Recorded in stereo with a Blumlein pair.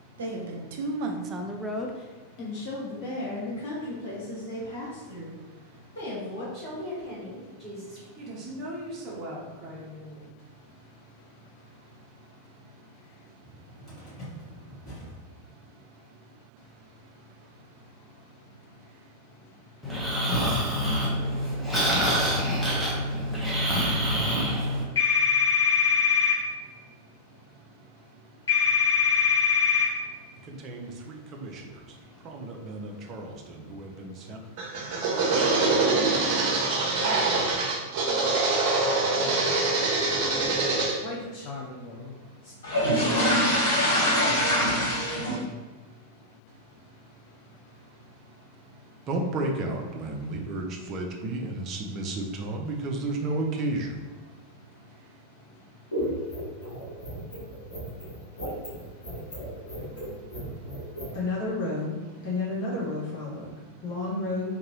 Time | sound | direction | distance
0.2 | a woman speaking | 70° right | 0.8 m
6.5 | a woman speaking | 10° left | 1.8 m
8.2 | a woman speaking | 30° right | 1.3 m
13.4 | a cupboard door | 30° left | 2.0 m
19.8 | snoring | 5° left | 1.0 m
24.9 | a phone ringing | 70° left | 1.8 m
30.4 | a man speaking | 30° right | 0.7 m
34.6 | a drill | 40° right | 0.9 m
41.0 | a man speaking | 40° left | 0.5 m
42.6 | a toilet flushing | 70° left | 1.9 m
49.1 | a man speaking | 30° right | 0.6 m
55.9 | scissors | 65° left | 1.7 m
61.1 | a woman speaking | 50° left | 1.5 m